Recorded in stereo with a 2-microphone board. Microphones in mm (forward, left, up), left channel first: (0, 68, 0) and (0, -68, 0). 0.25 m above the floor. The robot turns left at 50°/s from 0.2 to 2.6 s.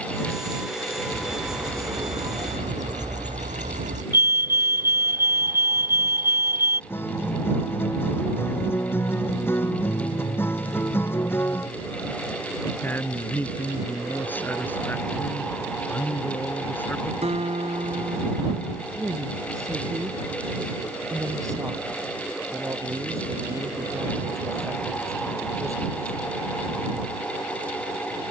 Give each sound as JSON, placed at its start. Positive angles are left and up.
{"t": 1.1, "sound": "a bird", "azimuth_deg": 10}
{"t": 4.1, "sound": "a fire alarm", "side_deg": -20}
{"t": 6.9, "sound": "a guitar", "side_deg": 15}
{"t": 12.8, "sound": "a woman speaking", "side_deg": 15}
{"t": 17.2, "sound": "a guitar", "side_deg": -50}
{"t": 18.9, "sound": "a woman speaking", "side_deg": -25}
{"t": 22.5, "sound": "a man speaking", "side_deg": -20}